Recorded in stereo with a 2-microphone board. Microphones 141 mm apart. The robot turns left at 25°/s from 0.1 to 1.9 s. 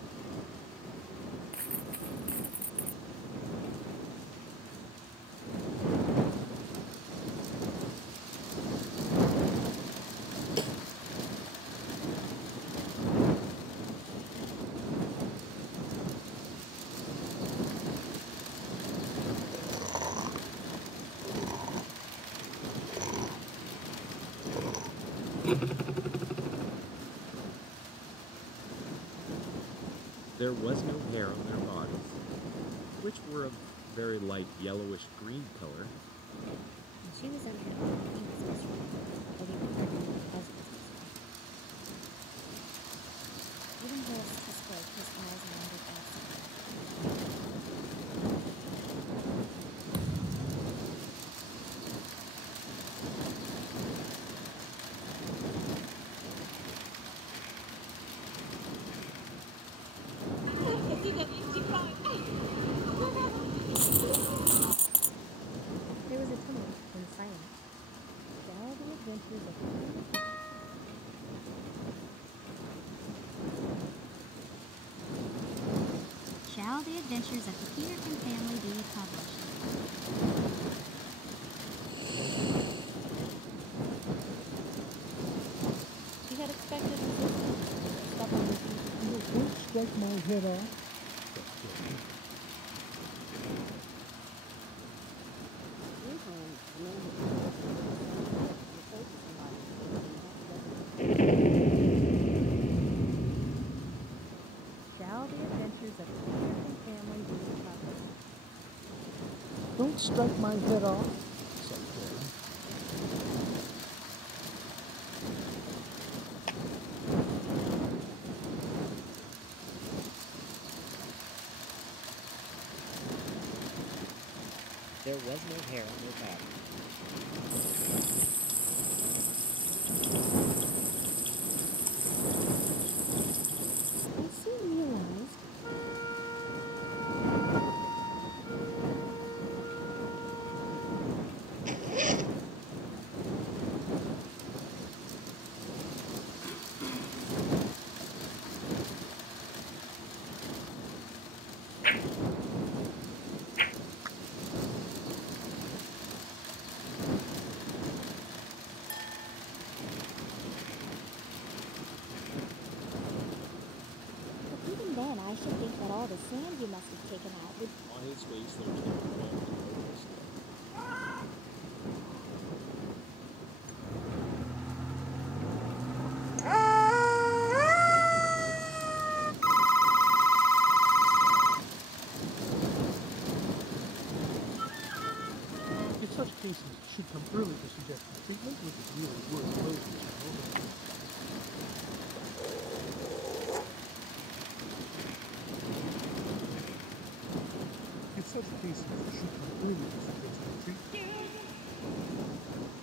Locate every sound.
1.5 s a dropped coin: 85° right; by 3.0 s 80° right
10.6 s a snare drum: 35° right (ahead or behind)
19.5 s chewing: 30° right (ahead or behind)
25.4 s cutlery clinking: 5° left (ahead or behind)
30.4 s a man speaking: 35° left (ahead or behind)
37.0 s a woman speaking: 45° left (ahead or behind)
43.8 s a woman speaking: 75° left (ahead or behind)
49.9 s a thud: 30° right (ahead or behind)
60.5 s laughter: 45° right (ahead or behind)
63.8 s a dropped coin: 40° left (ahead or behind)
66.1 s a woman speaking: 75° right (ahead or behind)
68.4 s a woman speaking: 30° right (ahead or behind)
70.1 s a guitar: 10° left (ahead or behind)
76.5 s a woman speaking: 5° left (ahead or behind)
81.8 s snoring: 35° right (ahead or behind)
86.3 s a woman speaking: 10° right (ahead or behind)
89.3 s a man speaking: 70° left (ahead or behind)
96.0 s a woman speaking: 30° right (ahead or behind)
101.0 s an explosion: 65° left (ahead or behind)
104.9 s a woman speaking: 20° right (ahead or behind)
109.8 s a man speaking: 30° right (ahead or behind)
116.5 s a clap: 70° left (ahead or behind)
125.0 s a man speaking: 55° right (ahead or behind)
127.5 s a running tap: 35° right (ahead or behind)
134.2 s a woman speaking: 75° left (ahead or behind)
135.6 s a flute: 30° left (ahead or behind)
141.7 s a zipper: 65° right (ahead or behind)
146.4 s throat clearing: 15° left (ahead or behind)
151.8 s a whoosh: 85° left
154.1 s a clap: 25° right (ahead or behind)
158.9 s a clink: 75° right (ahead or behind)
164.5 s a woman speaking: 35° right (ahead or behind)
167.9 s a man speaking: 45° left (ahead or behind)
170.7 s a cat meowing: centre (ahead or behind)
173.7 s a siren: 10° right (ahead or behind); by 179.3 s 5° left (ahead or behind)
179.4 s a phone ringing: 15° left (ahead or behind)
184.6 s a violin: 5° right (ahead or behind)
186.0 s a man speaking: 30° right (ahead or behind)
190.6 s a clap: 60° right (ahead or behind)
192.2 s keys jangling: 25° left (ahead or behind)
198.2 s a man speaking: 80° left
200.9 s singing: 45° right (ahead or behind)